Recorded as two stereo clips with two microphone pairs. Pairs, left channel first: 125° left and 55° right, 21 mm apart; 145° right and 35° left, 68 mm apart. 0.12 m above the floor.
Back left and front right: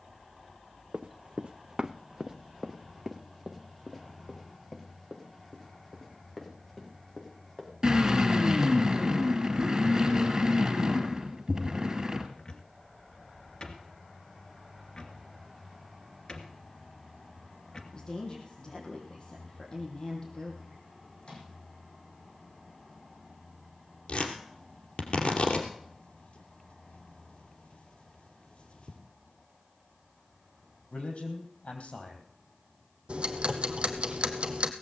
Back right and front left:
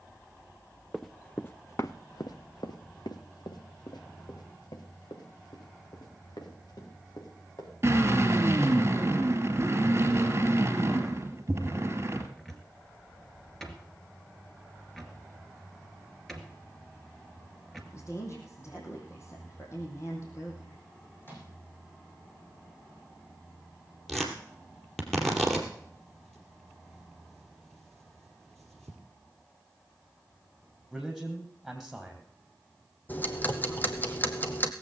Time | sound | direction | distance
0.9 | running footsteps | 50° right | 0.8 m
7.8 | a drill | 5° right | 2 m
12.4 | a cupboard door | 135° left | 1.8 m
17.9 | a woman speaking | 175° left | 3.5 m
21.2 | a microwave | 160° left | 4 m
24.1 | tearing paper | 130° left | 2.5 m
30.9 | a man speaking | 130° left | 3.5 m
33.1 | ticking | 80° right | 1.1 m